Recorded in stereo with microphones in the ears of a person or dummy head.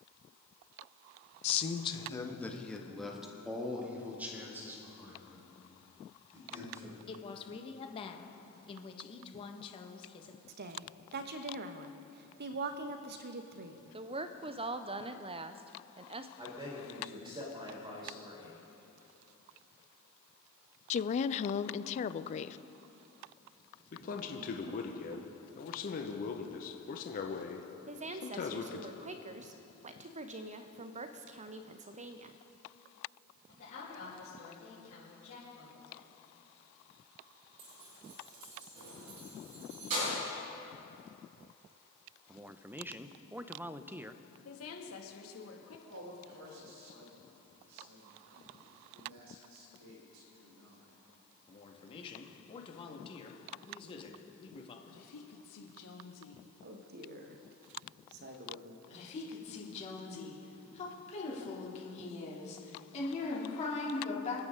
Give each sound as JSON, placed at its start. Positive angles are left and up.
{"t": 1.4, "sound": "a man speaking", "side_deg": 35, "distance_m": 1.0}
{"t": 7.1, "sound": "a woman speaking", "side_deg": 30, "distance_m": 1.5}
{"t": 10.5, "sound": "a woman speaking", "side_deg": -50, "distance_m": 0.9}
{"t": 13.9, "sound": "a woman speaking", "side_deg": -25, "distance_m": 0.5}
{"t": 16.4, "sound": "a man speaking", "side_deg": -20, "distance_m": 4.5}
{"t": 20.9, "sound": "a woman speaking", "side_deg": 35, "distance_m": 0.6}
{"t": 23.9, "sound": "a man speaking", "side_deg": 45, "distance_m": 1.1}
{"t": 27.9, "sound": "a woman speaking", "side_deg": -35, "distance_m": 0.8}
{"t": 33.5, "sound": "a woman speaking", "side_deg": 55, "distance_m": 6.0}
{"t": 37.6, "sound": "keys jangling", "side_deg": -40, "distance_m": 6.5}
{"t": 42.3, "sound": "a man speaking", "side_deg": -5, "distance_m": 0.6}
{"t": 44.5, "sound": "a woman speaking", "side_deg": 80, "distance_m": 2.0}
{"t": 45.9, "sound": "a man speaking", "side_deg": -80, "distance_m": 3.5}
{"t": 51.5, "sound": "a man speaking", "side_deg": 30, "distance_m": 1.7}
{"t": 54.9, "sound": "a woman speaking", "side_deg": 80, "distance_m": 1.4}
{"t": 56.6, "sound": "a man speaking", "side_deg": -50, "distance_m": 1.4}
{"t": 58.9, "sound": "a woman speaking", "side_deg": 35, "distance_m": 3.0}